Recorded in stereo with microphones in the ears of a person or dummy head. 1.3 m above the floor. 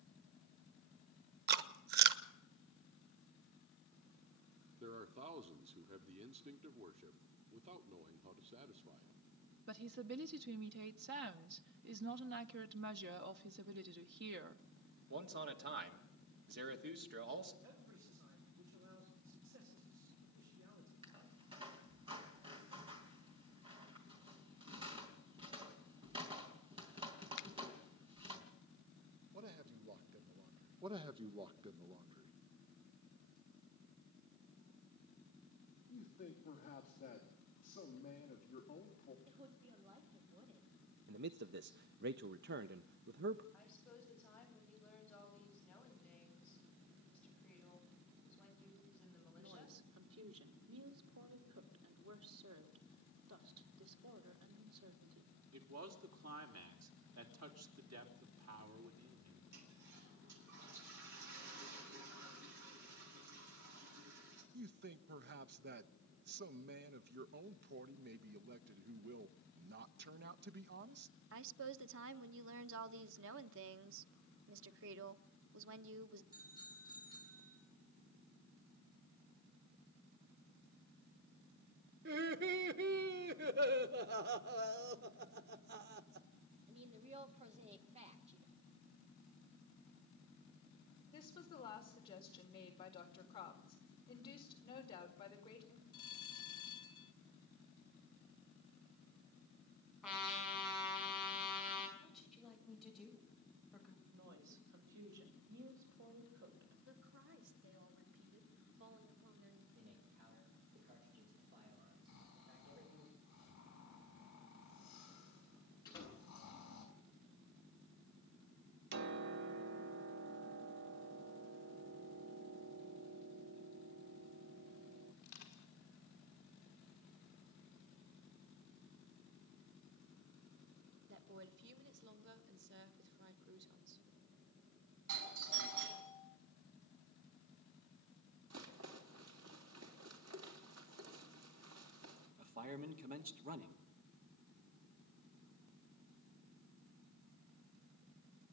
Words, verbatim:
There are thousands who have the instinct of worship without knowing how to satisfy it. But his ability to imitate sounds is not an accurate measure of his ability to hear. Once on a time, Zarathustra also... Every society which allows successes What have you locked in the laundry? What have you locked in the laundry? You think perhaps that some man of your own fault... It would be unlikely, would it? In the midst of this, Rachel returned, and with her... I suppose the time when he learns all these knowing things, Mister Creedle, is when he was in the militia? Noise, confusion, meals poorly cooked and worse served, dust, disorder, and uncertainty. It was the climax that touched the depth of power within him. You think perhaps that some man of your own party may be elected who will not turn out to be honest? I suppose the time when you learned all these knowing things, Mister Creedle, was when you was... I mean, the real prosaic fact, you know. This was the last suggestion made by Doctor Crofts, induced no doubt by the great... What would you like me to do? For noise, confusion, meals poorly cooked. The cries they all repeated, falling upon their knees. They make the powder, the cartridges, the firearms. In fact, everything... Let boil a few minutes longer and serve with fried croutons. The firemen commenced running.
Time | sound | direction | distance
1.5 | chewing | 55° right (ahead or behind) | 1.3 m
4.8 | a man speaking | 35° right (ahead or behind) | 0.7 m
9.7 | a woman speaking | 55° right (ahead or behind) | 0.5 m
15.1 | a man speaking | 55° right (ahead or behind) | 1.9 m
17.6 | a man speaking | 65° right (ahead or behind) | 4.5 m
21.0 | a squeak | 25° right (ahead or behind) | 3 m
27.4 | a finger snap | 70° left (ahead or behind) | 0.6 m
29.3 | a man speaking | 60° right (ahead or behind) | 1.4 m
30.8 | a man speaking | 20° right (ahead or behind) | 1.0 m
35.9 | a man speaking | 45° left (ahead or behind) | 2.5 m
39.2 | a woman speaking | 25° right (ahead or behind) | 2.5 m
41.1 | a man speaking | 50° right (ahead or behind) | 0.6 m
43.5 | a woman speaking | 10° left (ahead or behind) | 9 m
49.4 | a woman speaking | 80° right | 3 m
55.5 | a man speaking | 80° right | 3.5 m
59.5 | a toilet flushing | 60° right (ahead or behind) | 10 m
64.5 | a man speaking | 50° right (ahead or behind) | 0.8 m
71.3 | a woman speaking | 75° right (ahead or behind) | 1.0 m
76.3 | a bicycle bell | 15° right (ahead or behind) | 7.5 m
82.0 | laughter | 60° right (ahead or behind) | 1.2 m
86.7 | a woman speaking | 30° right (ahead or behind) | 2 m
91.1 | a woman speaking | 30° left (ahead or behind) | 4.5 m
95.9 | a bell | 25° left (ahead or behind) | 1.9 m
100.0 | a trumpet | centre (ahead or behind) | 5.5 m
102.0 | a woman speaking | 5° left (ahead or behind) | 8 m
104.1 | a woman speaking | 65° right (ahead or behind) | 6.5 m
106.8 | a woman speaking | 60° right (ahead or behind) | 3.5 m
109.7 | a man speaking | 50° right (ahead or behind) | 6 m
112.1 | snoring | 65° left (ahead or behind) | 7 m
115.8 | a door slam | 25° left (ahead or behind) | 9.5 m
118.9 | a piano | 60° right (ahead or behind) | 0.8 m
125.2 | crushing | 55° left (ahead or behind) | 3.5 m
131.1 | a woman speaking | 65° right (ahead or behind) | 1.6 m
135.1 | a doorbell | 75° right (ahead or behind) | 8 m
138.5 | a rattle | 75° right (ahead or behind) | 3 m
142.4 | a man speaking | 40° right (ahead or behind) | 1.8 m